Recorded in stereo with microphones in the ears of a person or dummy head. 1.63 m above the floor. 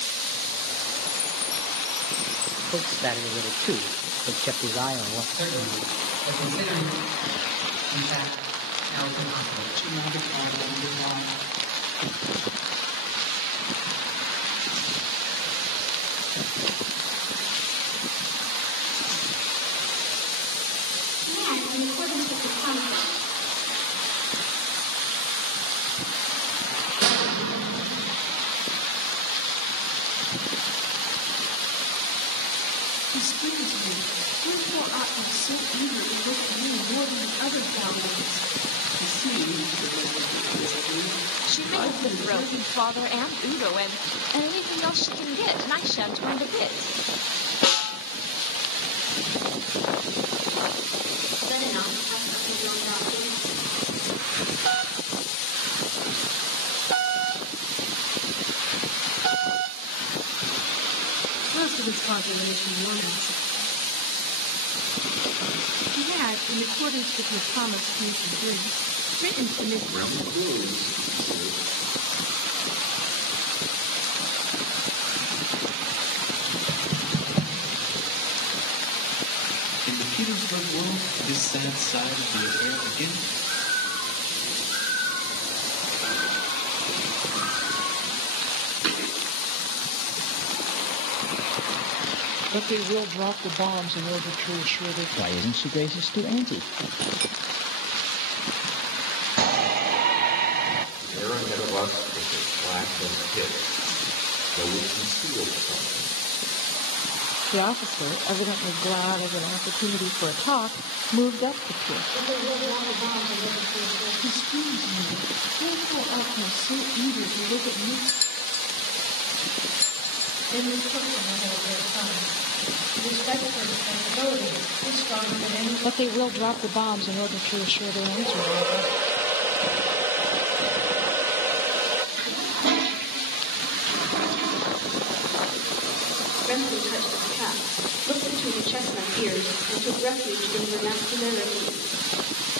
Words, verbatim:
Folks batted a little too, but kept his eye on what. Certainly. But considering, in fact, now it's impossible. Two numbers are number one. Yeah, in accordance with the contract. Excuse me, you four ought to be so eager to look at me more than the other families. You see, she makes the broken father and Udo and, and anything else she can get, and I shan't mind a bit. Then enough, I have to go down. Most of its population wonders. He had, in accordance with your promise to Mister Briggs, written to Miss In the Petersburg world, this sad side of the affair again. But they will drop the bombs in order to assure that... Why isn't she gracious to Auntie? There ahead of us is a flash of hit, though we concealed something. The officer, evidently glad of an opportunity for a talk, moved up the cliff. Excuse me, therefore I was so eager to look at me. In this person of their time, respect for responsibility is stronger than any. But they will drop the bombs in order to assure their own survival. Rescue touched his cap, looked into the chestnut ears, and took refuge in vernacularity.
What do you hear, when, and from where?
1.1 s a chime: 20° left (ahead or behind), 1.2 m
2.7 s a man speaking: 20° right (ahead or behind), 0.7 m
5.3 s a man speaking: 55° right (ahead or behind), 10 m
9.8 s a woman speaking: 55° left (ahead or behind), 4 m
16.7 s a clap: 55° right (ahead or behind), 5 m
21.2 s a woman speaking: 80° left, 9 m
22.9 s a snare drum: 80° right, 5 m
27.0 s a door slam: 70° right (ahead or behind), 1.7 m
33.1 s a woman speaking: 70° left (ahead or behind), 3 m
39.0 s a woman speaking: 75° left (ahead or behind), 3.5 m
41.5 s a woman speaking: 85° left, 0.8 m
47.6 s a snare drum: 80° left, 0.8 m
51.5 s a woman speaking: 60° left (ahead or behind), 7 m
54.6 s a doorbell: 80° right, 1.0 m
61.5 s a woman speaking: 50° left (ahead or behind), 1.5 m
65.9 s a woman speaking: 55° right (ahead or behind), 0.8 m
69.9 s a man speaking: 75° right (ahead or behind), 3.5 m
76.7 s knocking: 30° right (ahead or behind), 1.2 m
79.9 s a man speaking: 55° left (ahead or behind), 2.5 m
82.3 s a bird: 40° left (ahead or behind), 9.5 m
88.8 s a thud: 70° right (ahead or behind), 3.5 m
92.5 s a woman speaking: 35° right (ahead or behind), 0.7 m
95.2 s a man speaking: 40° left (ahead or behind), 0.6 m
97.0 s a clink: 45° right (ahead or behind), 1.2 m
99.4 s a shout: 50° right (ahead or behind), 1.4 m
101.0 s a man speaking: 15° left (ahead or behind), 4.5 m
107.5 s a woman speaking: 30° left (ahead or behind), 0.7 m
112.1 s a woman speaking: 25° right (ahead or behind), 5 m
114.2 s a woman speaking: 50° left (ahead or behind), 2 m
118.1 s a bell: 10° left (ahead or behind), 0.8 m
120.5 s a woman speaking: 10° left (ahead or behind), 8.5 m
125.8 s a woman speaking: 30° left (ahead or behind), 0.8 m
128.1 s a hair dryer: 10° right (ahead or behind), 1.7 m
132.2 s a toilet flushing: 60° right (ahead or behind), 1.3 m
136.5 s a woman speaking: 5° left (ahead or behind), 6.5 m